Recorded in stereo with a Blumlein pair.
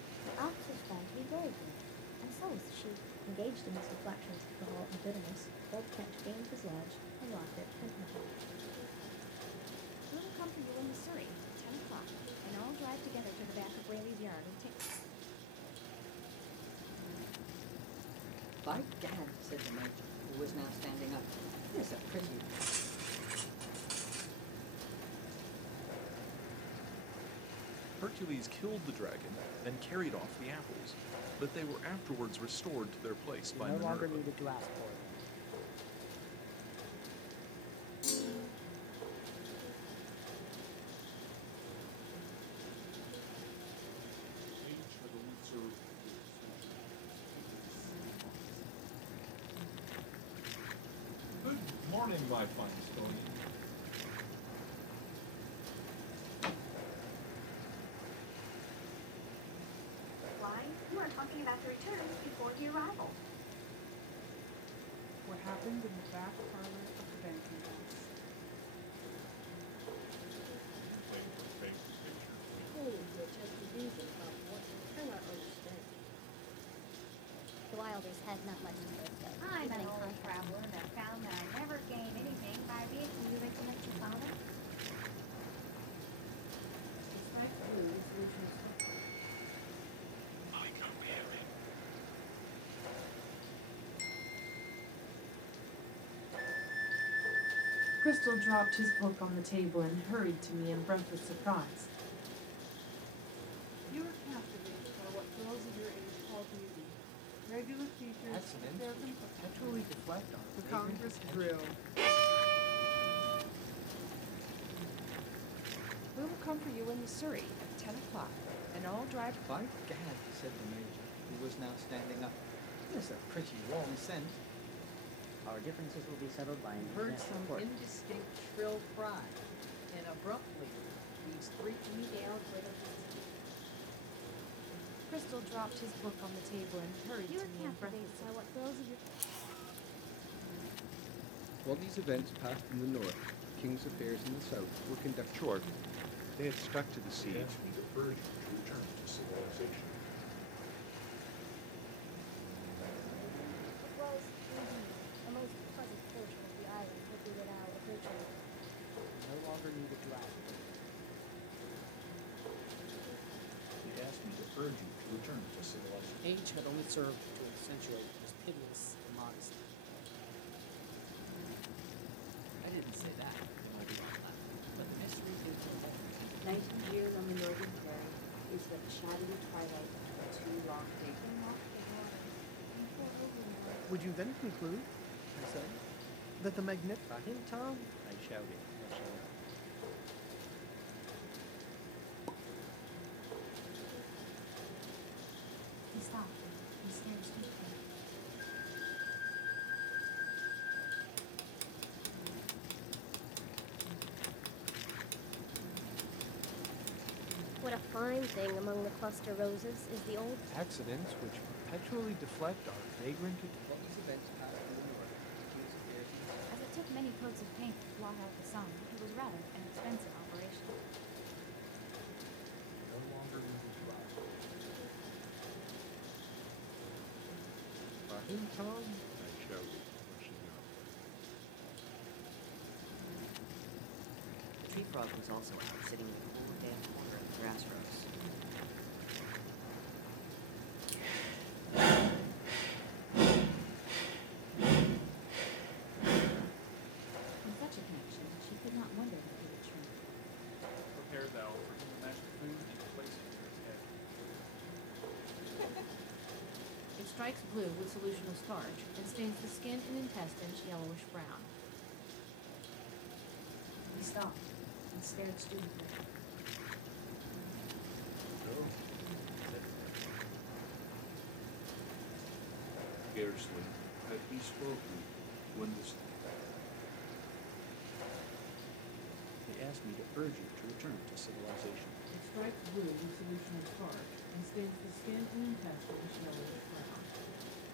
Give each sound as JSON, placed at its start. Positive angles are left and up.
{"t": 0.2, "sound": "a woman speaking", "azimuth_deg": 45, "distance_m": 1.3}
{"t": 3.3, "sound": "a woman speaking", "azimuth_deg": -20, "distance_m": 1.1}
{"t": 10.1, "sound": "a woman speaking", "azimuth_deg": 50, "distance_m": 0.8}
{"t": 14.8, "sound": "a dropped coin", "azimuth_deg": -15, "distance_m": 3.0}
{"t": 18.6, "sound": "a man speaking", "azimuth_deg": -20, "distance_m": 3.0}
{"t": 22.5, "sound": "cutlery clinking", "azimuth_deg": -20, "distance_m": 3.0}
{"t": 28.0, "sound": "a man speaking", "azimuth_deg": 0, "distance_m": 0.9}
{"t": 33.5, "sound": "a man speaking", "azimuth_deg": 40, "distance_m": 0.7}
{"t": 38.0, "sound": "a clunk", "azimuth_deg": 40, "distance_m": 2.5}
{"t": 44.6, "sound": "a man speaking", "azimuth_deg": -55, "distance_m": 1.4}
{"t": 51.4, "sound": "a man speaking", "azimuth_deg": 60, "distance_m": 3.5}
{"t": 56.4, "sound": "a door slam", "azimuth_deg": 25, "distance_m": 1.7}
{"t": 60.4, "sound": "a woman speaking", "azimuth_deg": 55, "distance_m": 6.0}
{"t": 65.3, "sound": "a woman speaking", "azimuth_deg": -35, "distance_m": 2.5}
{"t": 70.8, "sound": "a man speaking", "azimuth_deg": 50, "distance_m": 5.5}
{"t": 72.7, "sound": "a woman speaking", "azimuth_deg": 5, "distance_m": 3.0}
{"t": 77.7, "sound": "a woman speaking", "azimuth_deg": 0, "distance_m": 1.1}
{"t": 79.4, "sound": "a woman speaking", "azimuth_deg": -35, "distance_m": 3.5}
{"t": 83.2, "sound": "a woman speaking", "azimuth_deg": 40, "distance_m": 5.0}
{"t": 87.1, "sound": "a woman speaking", "azimuth_deg": 55, "distance_m": 4.0}
{"t": 88.8, "sound": "a bell", "azimuth_deg": -45, "distance_m": 1.2}
{"t": 90.5, "sound": "whispering", "azimuth_deg": -65, "distance_m": 0.6}
{"t": 94.0, "sound": "a bell", "azimuth_deg": 45, "distance_m": 3.0}
{"t": 96.4, "sound": "a flute", "azimuth_deg": -5, "distance_m": 0.8}
{"t": 98.0, "sound": "a woman speaking", "azimuth_deg": 10, "distance_m": 3.5}
{"t": 103.9, "sound": "a woman speaking", "azimuth_deg": 10, "distance_m": 3.5}
{"t": 108.3, "sound": "a man speaking", "azimuth_deg": -35, "distance_m": 2.5}
{"t": 110.6, "sound": "a woman speaking", "azimuth_deg": 40, "distance_m": 1.2}
{"t": 112.0, "sound": "a violin", "azimuth_deg": -40, "distance_m": 0.6}
{"t": 116.2, "sound": "a woman speaking", "azimuth_deg": 0, "distance_m": 1.3}
{"t": 119.5, "sound": "a man speaking", "azimuth_deg": -5, "distance_m": 2.5}
{"t": 125.5, "sound": "a man speaking", "azimuth_deg": -10, "distance_m": 1.3}
{"t": 126.8, "sound": "a woman speaking", "azimuth_deg": 30, "distance_m": 2.0}
{"t": 131.8, "sound": "a woman speaking", "azimuth_deg": 50, "distance_m": 3.0}
{"t": 135.1, "sound": "a woman speaking", "azimuth_deg": -10, "distance_m": 1.5}
{"t": 137.3, "sound": "a woman speaking", "azimuth_deg": -35, "distance_m": 0.6}
{"t": 139.1, "sound": "a camera shutter", "azimuth_deg": 5, "distance_m": 0.9}
{"t": 141.7, "sound": "a man speaking", "azimuth_deg": 35, "distance_m": 0.6}
{"t": 145.3, "sound": "a man speaking", "azimuth_deg": -10, "distance_m": 0.9}
{"t": 147.2, "sound": "a man speaking", "azimuth_deg": 50, "distance_m": 5.0}
{"t": 152.3, "sound": "a microwave", "azimuth_deg": -45, "distance_m": 1.4}
{"t": 153.8, "sound": "a woman speaking", "azimuth_deg": -45, "distance_m": 1.6}
{"t": 159.1, "sound": "a man speaking", "azimuth_deg": 45, "distance_m": 0.9}
{"t": 163.8, "sound": "a man speaking", "azimuth_deg": 45, "distance_m": 4.5}
{"t": 166.2, "sound": "a man speaking", "azimuth_deg": -60, "distance_m": 0.6}
{"t": 172.6, "sound": "a man speaking", "azimuth_deg": -65, "distance_m": 0.9}
{"t": 176.4, "sound": "a woman speaking", "azimuth_deg": 55, "distance_m": 5.5}
{"t": 181.2, "sound": "a woman speaking", "azimuth_deg": 65, "distance_m": 0.6}
{"t": 183.9, "sound": "a man speaking", "azimuth_deg": 0, "distance_m": 0.6}
{"t": 187.1, "sound": "a man speaking", "azimuth_deg": 10, "distance_m": 1.2}
{"t": 192.3, "sound": "a pop", "azimuth_deg": 0, "distance_m": 1.0}
{"t": 195.9, "sound": "a woman speaking", "azimuth_deg": 55, "distance_m": 6.0}
{"t": 198.4, "sound": "a flute", "azimuth_deg": 35, "distance_m": 0.7}
{"t": 201.2, "sound": "ticking", "azimuth_deg": -60, "distance_m": 0.8}
{"t": 207.6, "sound": "a woman speaking", "azimuth_deg": 10, "distance_m": 0.6}
{"t": 210.5, "sound": "a man speaking", "azimuth_deg": 0, "distance_m": 0.7}
{"t": 213.7, "sound": "a man speaking", "azimuth_deg": -60, "distance_m": 1.8}
{"t": 216.5, "sound": "a woman speaking", "azimuth_deg": -40, "distance_m": 1.7}
{"t": 222.8, "sound": "a man speaking", "azimuth_deg": 45, "distance_m": 5.5}
{"t": 228.1, "sound": "a man speaking", "azimuth_deg": -10, "distance_m": 1.4}
{"t": 234.6, "sound": "a man speaking", "azimuth_deg": -55, "distance_m": 1.2}
{"t": 240.9, "sound": "breathing", "azimuth_deg": -50, "distance_m": 2.0}
{"t": 247.4, "sound": "a woman speaking", "azimuth_deg": 50, "distance_m": 0.8}
{"t": 250.9, "sound": "a man speaking", "azimuth_deg": 40, "distance_m": 2.5}
{"t": 255.4, "sound": "laughter", "azimuth_deg": 60, "distance_m": 2.0}
{"t": 257.0, "sound": "a woman speaking", "azimuth_deg": -5, "distance_m": 2.5}
{"t": 263.9, "sound": "a woman speaking", "azimuth_deg": 55, "distance_m": 5.5}
{"t": 268.4, "sound": "a man speaking", "azimuth_deg": 50, "distance_m": 3.5}
{"t": 273.1, "sound": "a man speaking", "azimuth_deg": 25, "distance_m": 4.0}
{"t": 279.5, "sound": "a man speaking", "azimuth_deg": -40, "distance_m": 0.8}
{"t": 282.1, "sound": "a woman speaking", "azimuth_deg": 50, "distance_m": 2.0}